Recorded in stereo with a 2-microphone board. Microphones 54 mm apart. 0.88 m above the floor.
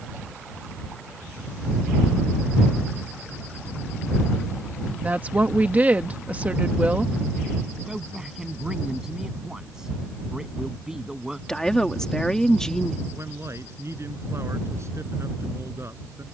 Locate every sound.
5.0 s a woman speaking: 30° right (ahead or behind)
7.9 s a man speaking: 10° right (ahead or behind)
11.5 s a woman speaking: 10° left (ahead or behind)
13.1 s a man speaking: 60° right (ahead or behind)